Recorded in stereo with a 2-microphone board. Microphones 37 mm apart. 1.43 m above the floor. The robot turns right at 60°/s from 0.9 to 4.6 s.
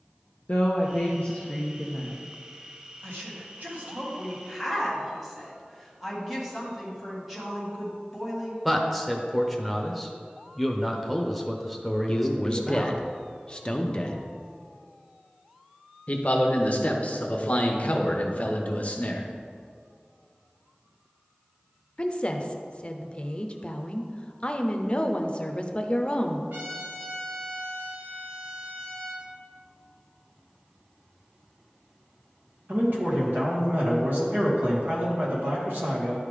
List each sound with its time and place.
0.5 s a woman speaking: 115° left, 0.6 m; by 2.2 s 165° right, 0.6 m
3.0 s a woman speaking: 100° right, 1.6 m; by 8.6 s 10° right, 1.6 m
8.7 s a man speaking: 5° right (ahead or behind), 0.8 m
12.1 s a man speaking: 25° left (ahead or behind), 0.7 m
16.1 s a man speaking: 45° left (ahead or behind), 0.8 m
22.0 s a woman speaking: 30° left (ahead or behind), 0.5 m
26.5 s a trumpet: 75° right (ahead or behind), 1.6 m
32.7 s a man speaking: 65° right (ahead or behind), 2 m